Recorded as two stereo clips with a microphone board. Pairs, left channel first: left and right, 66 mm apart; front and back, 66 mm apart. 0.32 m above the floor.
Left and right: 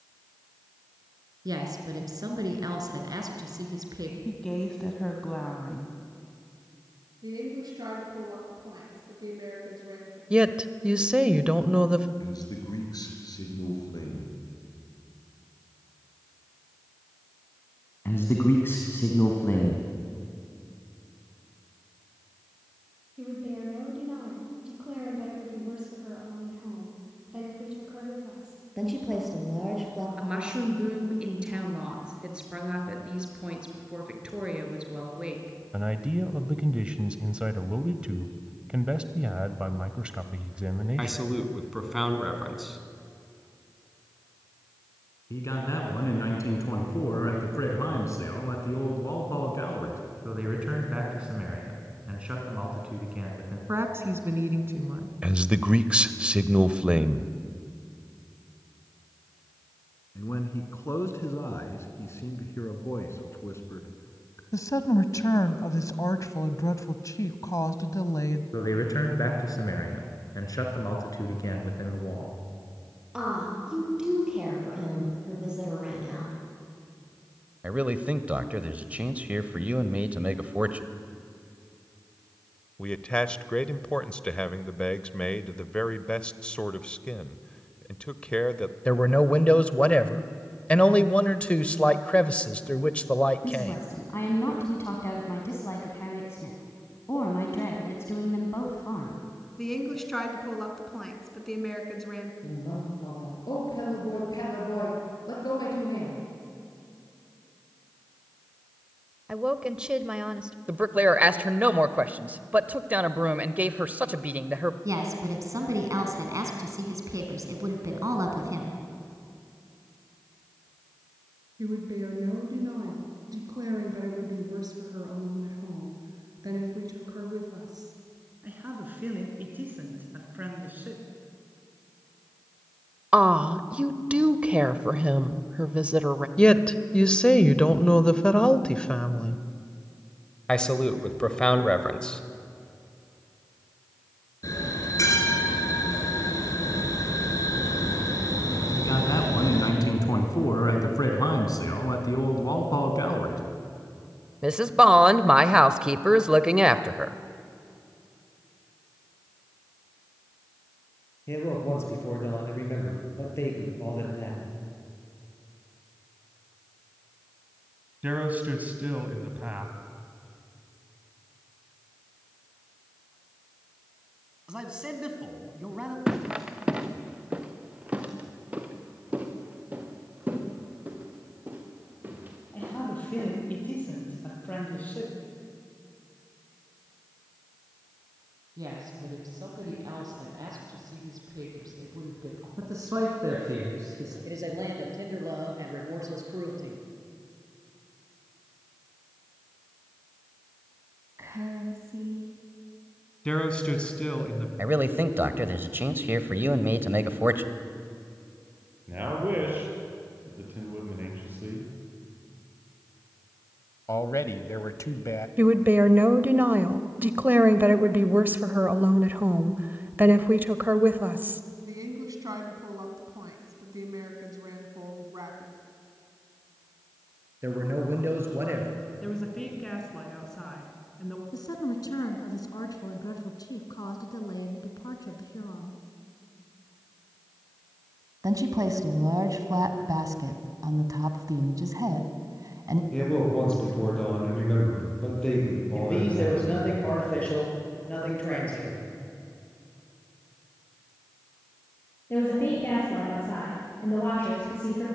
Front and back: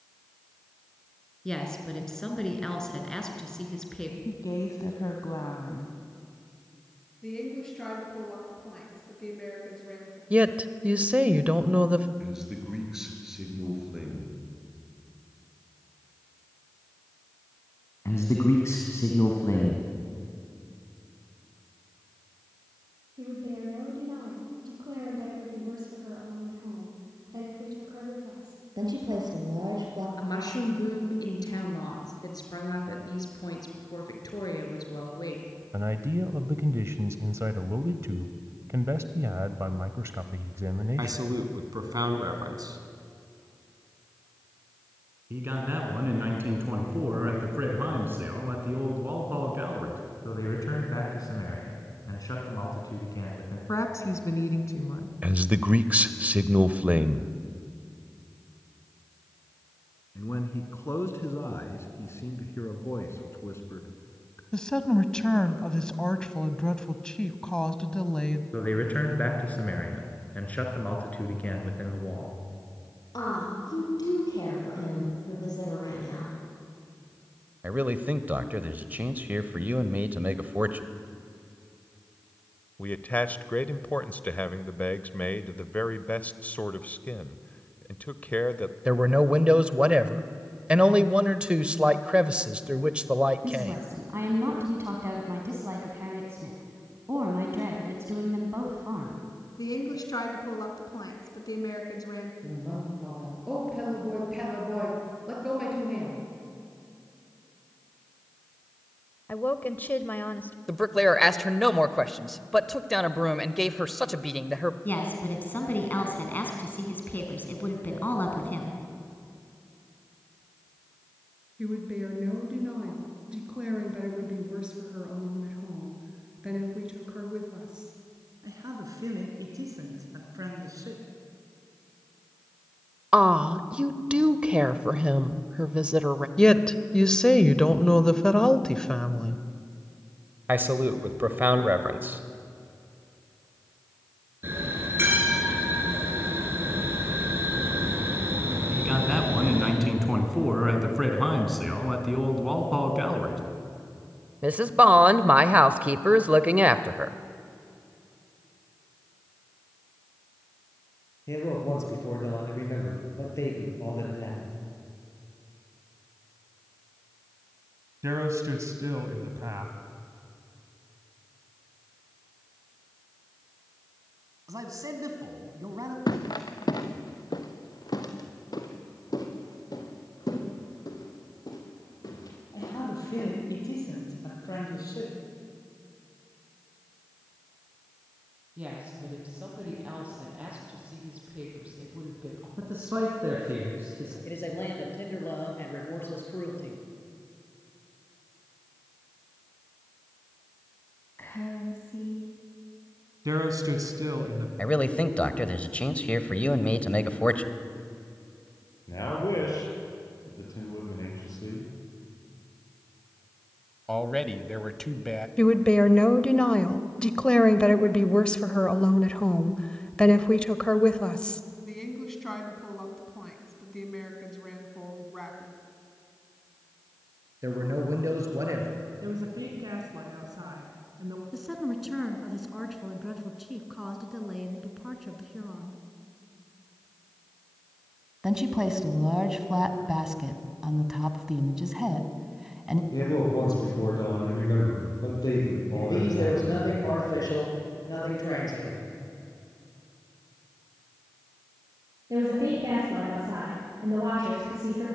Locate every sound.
1.4 s a woman speaking: 80° right, 4.5 m
4.2 s a woman speaking: 10° left, 2.5 m
7.2 s a woman speaking: 80° right, 7.5 m
10.3 s a woman speaking: 140° right, 1.1 m
12.2 s a man speaking: 95° left, 6 m
18.1 s a man speaking: 40° left, 2.5 m
23.2 s a woman speaking: 165° right, 9.5 m
28.8 s a woman speaking: 175° right, 5.5 m
30.2 s a woman speaking: 15° right, 5.5 m
35.7 s a man speaking: 155° right, 1.3 m
41.0 s a man speaking: straight behind, 2.5 m
45.3 s a man speaking: 125° left, 4 m
50.2 s a man speaking: 20° right, 4 m
53.7 s a woman speaking: 40° right, 3 m
55.2 s a man speaking: 140° right, 1.1 m
60.1 s a man speaking: 45° left, 3 m
64.5 s a woman speaking: 75° left, 1.6 m
68.5 s a man speaking: 65° left, 4 m
73.1 s a woman speaking: 10° right, 9 m
77.6 s a man speaking: 140° right, 1.2 m
82.8 s a man speaking: 30° left, 0.9 m
88.8 s a man speaking: 130° left, 1.1 m
93.4 s a woman speaking: 135° left, 3 m
99.6 s a woman speaking: 5° left, 4 m
102.4 s a woman speaking: 95° left, 6.5 m
109.3 s a woman speaking: 25° right, 1.1 m
110.7 s a man speaking: 85° right, 0.9 m
114.8 s a woman speaking: 60° right, 3.5 m
121.6 s a woman speaking: 105° right, 5.5 m
128.4 s a man speaking: 150° right, 4.5 m
133.1 s a woman speaking: 130° right, 1.0 m
136.4 s a woman speaking: 50° left, 1.1 m
140.5 s a man speaking: 155° left, 1.6 m
144.4 s a bell: 125° left, 4.5 m
148.7 s a man speaking: 90° left, 3.5 m
154.4 s a woman speaking: 150° right, 0.9 m
161.3 s a man speaking: 40° left, 6 m
168.0 s a man speaking: 150° right, 2.5 m
174.5 s a man speaking: 165° right, 3 m
176.1 s footsteps: 10° right, 1.8 m; by 183.3 s 30° right, 6.5 m
182.5 s a man speaking: 25° left, 8.5 m
188.6 s a woman speaking: 110° right, 9.5 m
192.6 s a man speaking: 125° right, 4 m
194.2 s a man speaking: 55° right, 5.5 m
201.2 s a woman speaking: 50° right, 2.5 m
203.2 s a man speaking: 160° left, 3 m
204.6 s a man speaking: 60° right, 1.5 m
208.9 s a man speaking: 30° right, 7 m
213.9 s a man speaking: 80° left, 1.3 m
215.4 s a woman speaking: 65° right, 1.3 m
221.7 s a woman speaking: 85° right, 3.5 m
227.4 s a man speaking: 140° right, 5 m
229.0 s a woman speaking: 170° left, 4 m
231.3 s a woman speaking: 90° left, 3.5 m
238.2 s a woman speaking: 100° right, 2.5 m
242.9 s a man speaking: 10° left, 9.5 m
245.7 s a man speaking: 20° left, 8.5 m
252.1 s a woman speaking: 145° left, 7 m